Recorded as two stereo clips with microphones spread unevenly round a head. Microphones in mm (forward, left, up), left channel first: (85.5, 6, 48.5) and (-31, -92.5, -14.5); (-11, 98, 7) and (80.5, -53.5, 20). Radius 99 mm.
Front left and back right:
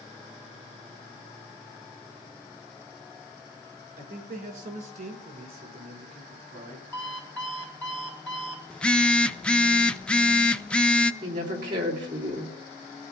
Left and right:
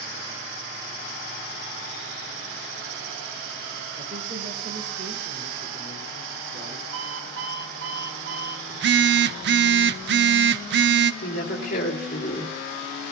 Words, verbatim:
I think we have some mistakes in Mister Connection, right? He never cared for you.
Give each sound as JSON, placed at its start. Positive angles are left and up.
{"t": 4.0, "sound": "a man speaking", "azimuth_deg": -105, "distance_m": 6.0}
{"t": 6.9, "sound": "an alarm clock", "azimuth_deg": -60, "distance_m": 4.5}
{"t": 8.7, "sound": "a phone buzzing", "azimuth_deg": -40, "distance_m": 0.7}
{"t": 11.2, "sound": "a woman speaking", "azimuth_deg": 170, "distance_m": 3.5}